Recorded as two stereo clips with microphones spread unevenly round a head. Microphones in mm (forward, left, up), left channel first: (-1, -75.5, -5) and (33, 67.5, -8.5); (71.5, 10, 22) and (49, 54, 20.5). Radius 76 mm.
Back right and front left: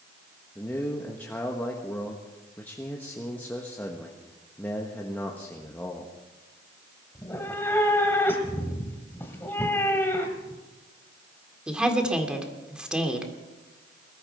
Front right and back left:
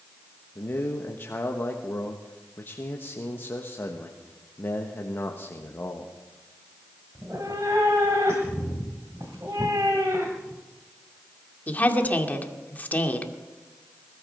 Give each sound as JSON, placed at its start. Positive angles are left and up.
{"t": 0.6, "sound": "a man speaking", "azimuth_deg": -30, "distance_m": 1.3}
{"t": 7.2, "sound": "a cat meowing", "azimuth_deg": 180, "distance_m": 1.6}
{"t": 11.7, "sound": "a woman speaking", "azimuth_deg": -5, "distance_m": 2.0}